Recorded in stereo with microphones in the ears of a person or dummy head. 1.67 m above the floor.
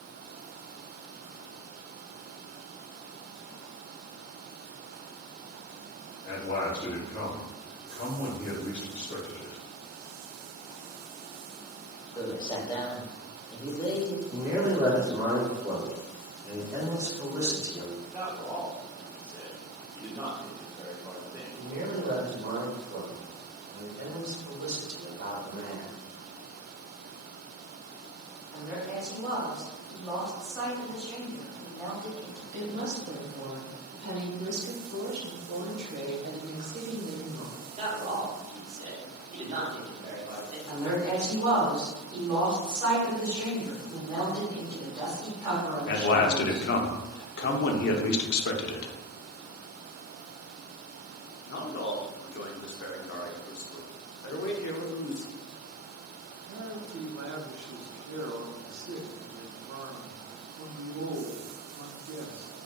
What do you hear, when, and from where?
6.2 s a man speaking: 20° left (ahead or behind), 0.8 m
12.2 s a man speaking: 30° left (ahead or behind), 0.7 m
14.3 s a man speaking: 10° right (ahead or behind), 1.7 m
18.0 s a man speaking: 5° right (ahead or behind), 1.1 m
21.6 s a man speaking: 45° right (ahead or behind), 1.6 m
28.5 s a woman speaking: 5° right (ahead or behind), 1.2 m
32.5 s a woman speaking: 50° right (ahead or behind), 1.5 m
37.7 s a man speaking: 30° right (ahead or behind), 1.8 m
40.7 s a woman speaking: 25° right (ahead or behind), 1.4 m
45.9 s a man speaking: 65° left (ahead or behind), 0.7 m
51.5 s a man speaking: 55° left (ahead or behind), 0.7 m
56.5 s a man speaking: 60° right (ahead or behind), 0.7 m